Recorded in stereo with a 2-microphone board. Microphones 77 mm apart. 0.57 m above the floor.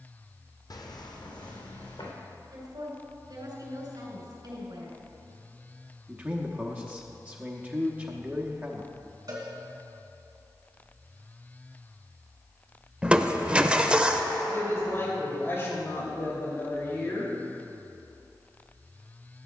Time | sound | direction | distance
0.7 | footsteps | 60° left (ahead or behind) | 1.1 m
2.5 | a woman speaking | 65° right (ahead or behind) | 2.5 m
6.1 | a man speaking | 20° right (ahead or behind) | 0.9 m
9.3 | a cowbell | 55° right (ahead or behind) | 2 m
13.0 | crushing | 15° right (ahead or behind) | 0.5 m
14.4 | a woman speaking | 30° left (ahead or behind) | 2.5 m